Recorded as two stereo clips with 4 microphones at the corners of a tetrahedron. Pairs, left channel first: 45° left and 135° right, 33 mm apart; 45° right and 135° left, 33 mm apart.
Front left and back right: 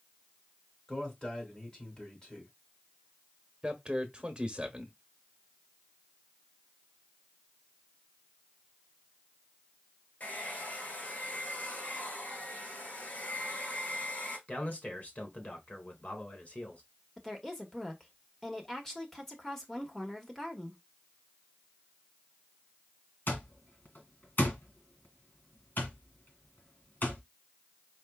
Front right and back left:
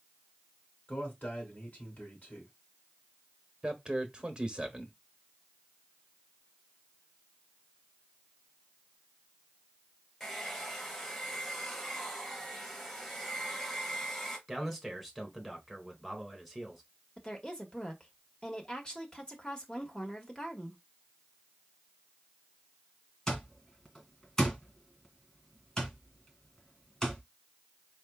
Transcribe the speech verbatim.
Goethe died in eighteen thirty-two. Chapter twenty-seven. Down the stairs stumped the doctor with Babo at his heels. But there is a brook, and it actually cuts across one corner of the garden.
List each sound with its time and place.
0.9 s a man speaking: 10° right, 2.5 m
3.6 s a man speaking: 175° left, 1.0 m
10.2 s a hair dryer: 30° left, 2 m
14.5 s a man speaking: 40° left, 1.5 m
17.2 s a woman speaking: 20° right, 1.3 m
23.3 s an alarm clock: 25° left, 2 m